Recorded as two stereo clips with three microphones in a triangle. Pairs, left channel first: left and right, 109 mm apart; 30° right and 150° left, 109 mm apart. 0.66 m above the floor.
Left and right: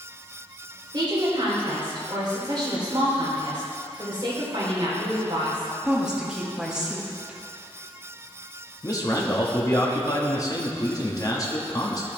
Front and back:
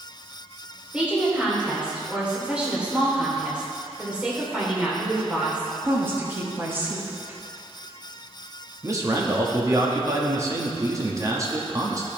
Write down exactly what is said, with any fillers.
Staging a contest or a succession of small contests for the sake of finding out who is boss. Promise to keep my secret. Miss Randolph will be occupied in the same pleasing task of contests.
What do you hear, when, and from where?
0.9 s a woman speaking: 130° right, 2.5 m
5.8 s a woman speaking: 165° right, 1.2 m
8.8 s a man speaking: 115° left, 1.0 m